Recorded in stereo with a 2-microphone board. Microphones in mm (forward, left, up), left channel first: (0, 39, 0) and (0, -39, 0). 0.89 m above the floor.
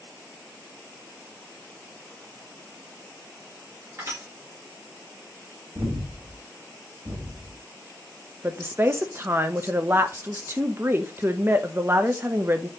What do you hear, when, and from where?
4.0 s crushing: 35° right (ahead or behind), 1.7 m
5.8 s breathing: 55° right (ahead or behind), 1.9 m
8.4 s a woman speaking: 30° right (ahead or behind), 0.5 m